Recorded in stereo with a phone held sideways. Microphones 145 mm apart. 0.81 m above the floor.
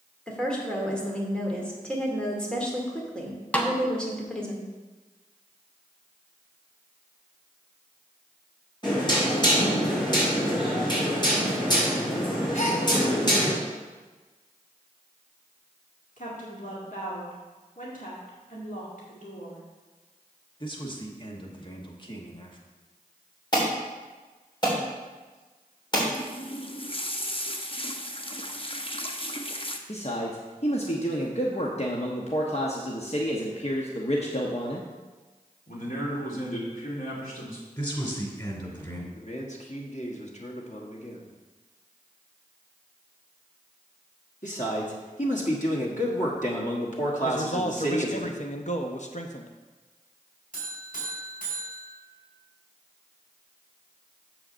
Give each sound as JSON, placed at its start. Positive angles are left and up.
{"t": 0.3, "sound": "a woman speaking", "side_deg": 5, "distance_m": 2.0}
{"t": 3.5, "sound": "a snare drum", "side_deg": 10, "distance_m": 0.9}
{"t": 8.8, "sound": "knocking", "side_deg": 30, "distance_m": 4.0}
{"t": 12.5, "sound": "a gasp", "side_deg": 60, "distance_m": 2.0}
{"t": 16.2, "sound": "a woman speaking", "side_deg": 60, "distance_m": 2.0}
{"t": 20.6, "sound": "a man speaking", "side_deg": 35, "distance_m": 1.1}
{"t": 23.5, "sound": "an alarm", "side_deg": 30, "distance_m": 3.5}
{"t": 26.1, "sound": "a running tap", "side_deg": 40, "distance_m": 0.7}
{"t": 29.9, "sound": "a man speaking", "side_deg": 45, "distance_m": 0.9}
{"t": 35.7, "sound": "a man speaking", "side_deg": 70, "distance_m": 2.5}
{"t": 37.8, "sound": "a man speaking", "side_deg": 30, "distance_m": 2.0}
{"t": 39.1, "sound": "a man speaking", "side_deg": 55, "distance_m": 1.5}
{"t": 44.4, "sound": "a man speaking", "side_deg": 60, "distance_m": 1.4}
{"t": 47.2, "sound": "a man speaking", "side_deg": 55, "distance_m": 0.7}
{"t": 50.5, "sound": "a buzzer", "side_deg": 70, "distance_m": 4.5}